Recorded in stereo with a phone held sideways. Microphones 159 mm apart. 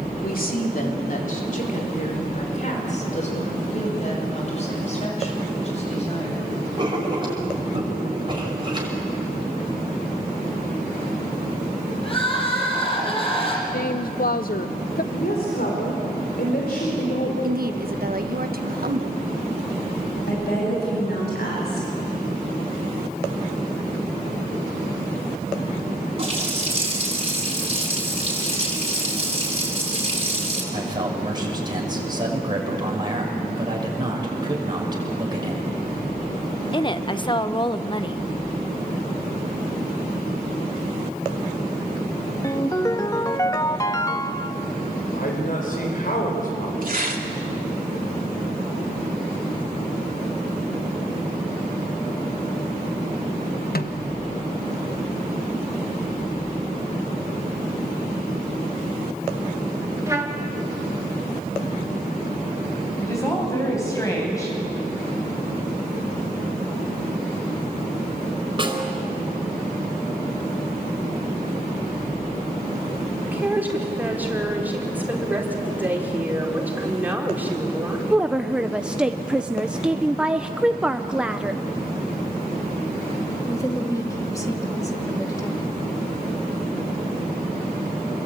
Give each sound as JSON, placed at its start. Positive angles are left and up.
{"t": 0.2, "sound": "a woman speaking", "side_deg": 65, "distance_m": 3.0}
{"t": 6.8, "sound": "writing", "side_deg": -30, "distance_m": 6.0}
{"t": 12.0, "sound": "crying", "side_deg": 35, "distance_m": 7.0}
{"t": 13.7, "sound": "a woman speaking", "side_deg": 65, "distance_m": 0.5}
{"t": 15.1, "sound": "a woman speaking", "side_deg": 80, "distance_m": 4.0}
{"t": 17.4, "sound": "a woman speaking", "side_deg": -70, "distance_m": 1.6}
{"t": 20.3, "sound": "a woman speaking", "side_deg": 85, "distance_m": 9.0}
{"t": 26.2, "sound": "a running tap", "side_deg": -35, "distance_m": 8.0}
{"t": 30.7, "sound": "a man speaking", "side_deg": -25, "distance_m": 6.5}
{"t": 36.7, "sound": "a woman speaking", "side_deg": 30, "distance_m": 0.9}
{"t": 42.4, "sound": "a ringtone", "side_deg": 20, "distance_m": 0.9}
{"t": 45.1, "sound": "a man speaking", "side_deg": 60, "distance_m": 6.0}
{"t": 46.8, "sound": "tearing paper", "side_deg": -60, "distance_m": 3.5}
{"t": 53.8, "sound": "a snare drum", "side_deg": 75, "distance_m": 0.9}
{"t": 60.1, "sound": "a trumpet", "side_deg": -20, "distance_m": 2.0}
{"t": 63.0, "sound": "a woman speaking", "side_deg": 20, "distance_m": 8.5}
{"t": 68.6, "sound": "a snare drum", "side_deg": -30, "distance_m": 4.5}
{"t": 73.2, "sound": "a woman speaking", "side_deg": -10, "distance_m": 4.5}
{"t": 78.1, "sound": "a woman speaking", "side_deg": -5, "distance_m": 0.6}
{"t": 83.5, "sound": "a woman speaking", "side_deg": 20, "distance_m": 2.0}